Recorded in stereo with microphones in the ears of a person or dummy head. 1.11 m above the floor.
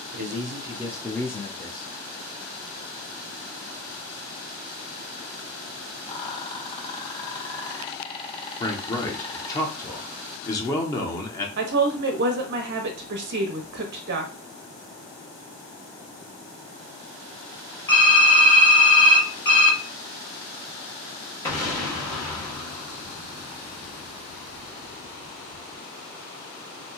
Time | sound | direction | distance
0.1 | a man speaking | 40° right (ahead or behind) | 0.7 m
6.1 | a rattle | 30° left (ahead or behind) | 0.9 m
8.6 | a man speaking | 20° left (ahead or behind) | 0.8 m
11.6 | a woman speaking | 60° right (ahead or behind) | 0.7 m
17.9 | typing on a keyboard | 15° left (ahead or behind) | 1.2 m
21.4 | an explosion | 15° left (ahead or behind) | 1.1 m